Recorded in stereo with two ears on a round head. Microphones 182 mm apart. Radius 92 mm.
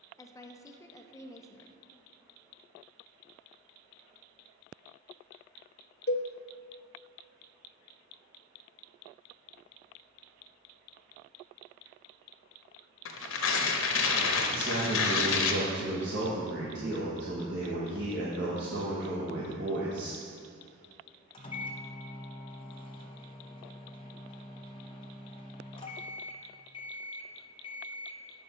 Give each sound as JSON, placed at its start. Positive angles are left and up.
{"t": 0.2, "sound": "a woman speaking", "side_deg": 15, "distance_m": 0.6}
{"t": 6.1, "sound": "a cowbell", "side_deg": 50, "distance_m": 0.6}
{"t": 13.1, "sound": "tearing paper", "side_deg": 70, "distance_m": 0.7}
{"t": 14.5, "sound": "a man speaking", "side_deg": -55, "distance_m": 1.3}
{"t": 21.3, "sound": "a microwave", "side_deg": 25, "distance_m": 0.9}